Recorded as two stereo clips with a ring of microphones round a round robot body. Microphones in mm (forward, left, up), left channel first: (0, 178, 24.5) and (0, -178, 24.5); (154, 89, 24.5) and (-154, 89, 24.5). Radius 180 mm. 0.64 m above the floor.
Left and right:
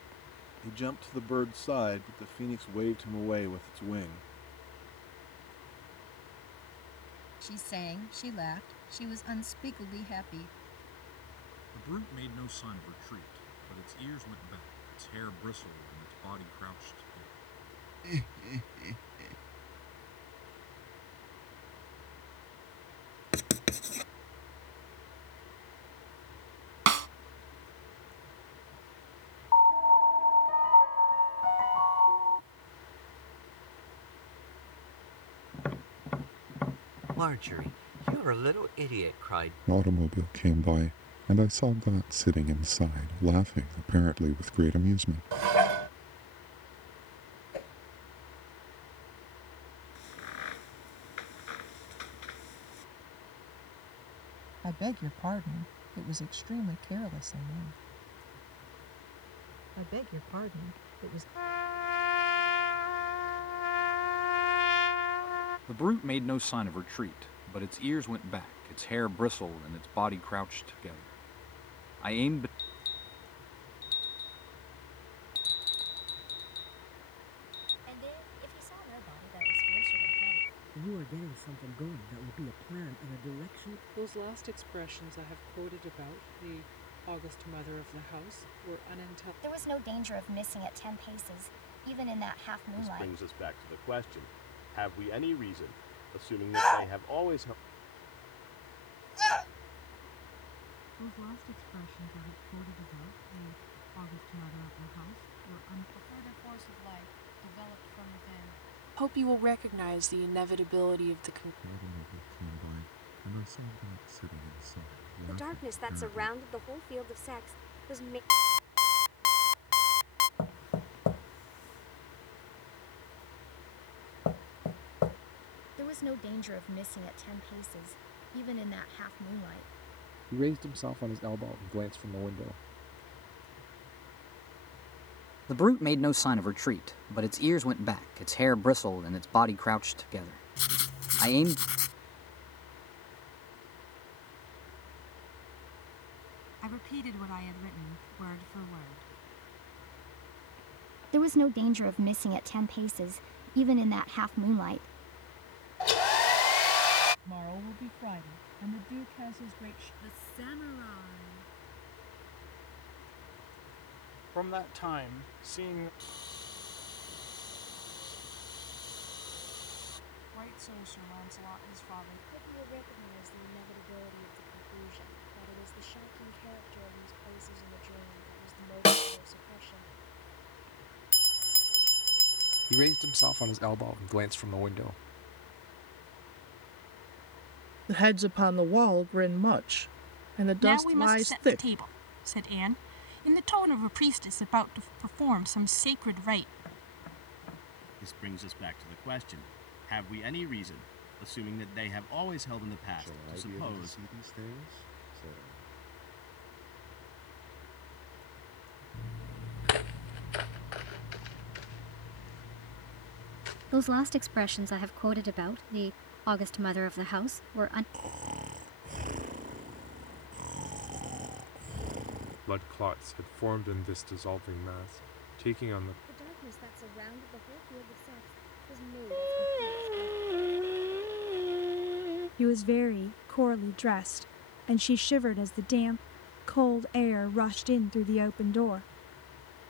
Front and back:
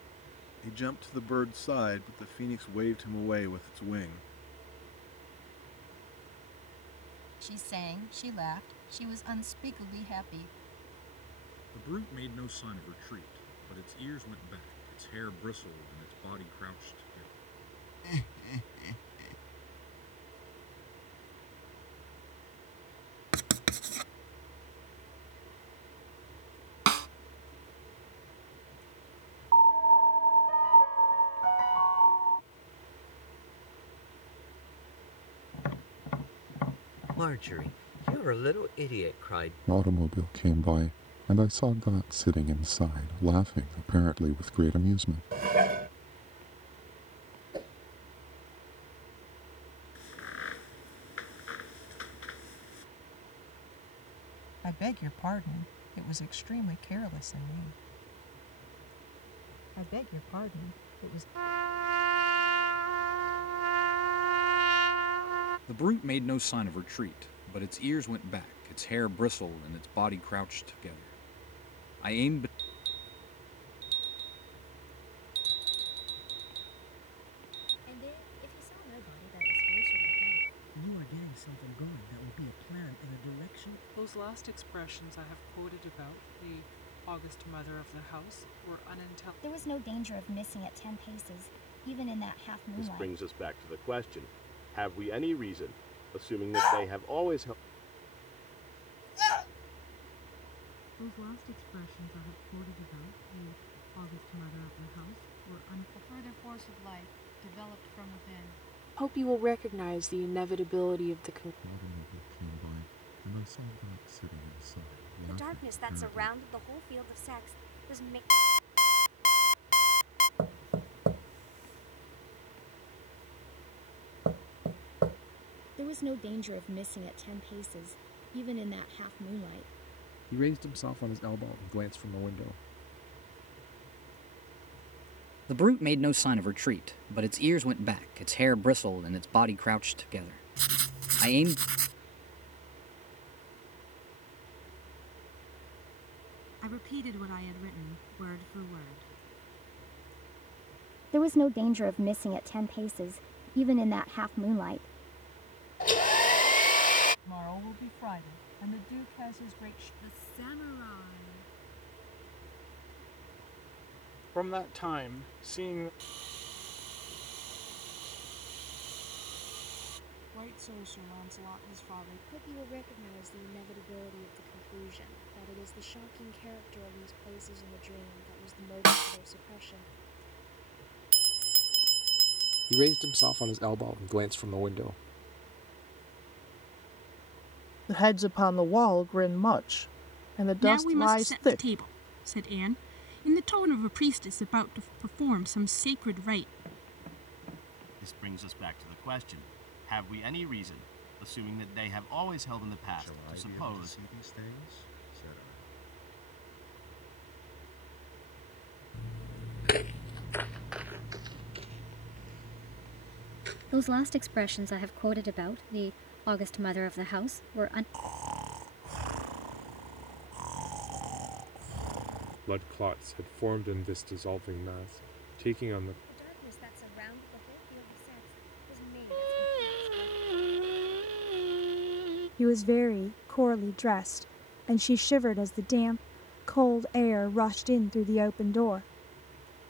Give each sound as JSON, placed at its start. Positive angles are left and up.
{"t": 0.6, "sound": "a man speaking", "azimuth_deg": 25}
{"t": 7.4, "sound": "a woman speaking", "azimuth_deg": 155}
{"t": 11.7, "sound": "a man speaking", "azimuth_deg": 50}
{"t": 18.0, "sound": "laughter", "azimuth_deg": -25}
{"t": 23.3, "sound": "writing", "azimuth_deg": 160}
{"t": 26.9, "sound": "a snare drum", "azimuth_deg": -130}
{"t": 29.5, "sound": "a piano", "azimuth_deg": 140}
{"t": 35.5, "sound": "tapping", "azimuth_deg": 5}
{"t": 37.2, "sound": "a man speaking", "azimuth_deg": -55}
{"t": 39.7, "sound": "a man speaking", "azimuth_deg": -125}
{"t": 45.3, "sound": "dishes clattering", "azimuth_deg": -115}
{"t": 47.5, "sound": "a whoosh", "azimuth_deg": 105}
{"t": 50.0, "sound": "a crack", "azimuth_deg": 45}
{"t": 54.6, "sound": "a woman speaking", "azimuth_deg": -10}
{"t": 59.8, "sound": "a woman speaking", "azimuth_deg": -40}
{"t": 61.4, "sound": "a trumpet", "azimuth_deg": 145}
{"t": 65.7, "sound": "a man speaking", "azimuth_deg": 10}
{"t": 72.6, "sound": "a bell", "azimuth_deg": 155}
{"t": 77.9, "sound": "a woman speaking", "azimuth_deg": -65}
{"t": 79.4, "sound": "a ringtone", "azimuth_deg": 120}
{"t": 80.8, "sound": "a man speaking", "azimuth_deg": -5}
{"t": 84.0, "sound": "a woman speaking", "azimuth_deg": -25}
{"t": 89.4, "sound": "a woman speaking", "azimuth_deg": -75}
{"t": 92.8, "sound": "a man speaking", "azimuth_deg": 95}
{"t": 96.5, "sound": "a shout", "azimuth_deg": 0}
{"t": 101.0, "sound": "a woman speaking", "azimuth_deg": 45}
{"t": 106.0, "sound": "a woman speaking", "azimuth_deg": 85}
{"t": 109.0, "sound": "a woman speaking", "azimuth_deg": -95}
{"t": 111.6, "sound": "a man speaking", "azimuth_deg": -135}
{"t": 115.3, "sound": "a woman speaking", "azimuth_deg": 180}
{"t": 118.3, "sound": "an alarm clock", "azimuth_deg": 65}
{"t": 120.4, "sound": "knocking", "azimuth_deg": 135}
{"t": 125.8, "sound": "a woman speaking", "azimuth_deg": 110}
{"t": 130.3, "sound": "a man speaking", "azimuth_deg": -15}
{"t": 135.5, "sound": "a man speaking", "azimuth_deg": 160}
{"t": 140.6, "sound": "writing", "azimuth_deg": 140}
{"t": 146.6, "sound": "a woman speaking", "azimuth_deg": 130}
{"t": 151.1, "sound": "a woman speaking", "azimuth_deg": -100}
{"t": 155.8, "sound": "a hair dryer", "azimuth_deg": 65}
{"t": 157.2, "sound": "a woman speaking", "azimuth_deg": -20}
{"t": 160.0, "sound": "a woman speaking", "azimuth_deg": 35}
{"t": 164.3, "sound": "a man speaking", "azimuth_deg": 85}
{"t": 166.0, "sound": "sawing", "azimuth_deg": 170}
{"t": 170.3, "sound": "a woman speaking", "azimuth_deg": 110}
{"t": 172.3, "sound": "a woman speaking", "azimuth_deg": 90}
{"t": 178.8, "sound": "a snare drum", "azimuth_deg": 165}
{"t": 181.1, "sound": "a bell", "azimuth_deg": 170}
{"t": 182.7, "sound": "a man speaking", "azimuth_deg": 105}
{"t": 187.9, "sound": "a woman speaking", "azimuth_deg": -65}
{"t": 190.6, "sound": "a woman speaking", "azimuth_deg": -120}
{"t": 196.6, "sound": "tapping", "azimuth_deg": 110}
{"t": 198.0, "sound": "a man speaking", "azimuth_deg": 155}
{"t": 203.0, "sound": "a man speaking", "azimuth_deg": -20}
{"t": 208.9, "sound": "footsteps", "azimuth_deg": 35}
{"t": 213.7, "sound": "a woman speaking", "azimuth_deg": -130}
{"t": 217.9, "sound": "snoring", "azimuth_deg": -160}
{"t": 222.5, "sound": "a man speaking", "azimuth_deg": 120}
{"t": 226.1, "sound": "a woman speaking", "azimuth_deg": -10}
{"t": 229.1, "sound": "singing", "azimuth_deg": -170}
{"t": 232.4, "sound": "a woman speaking", "azimuth_deg": 75}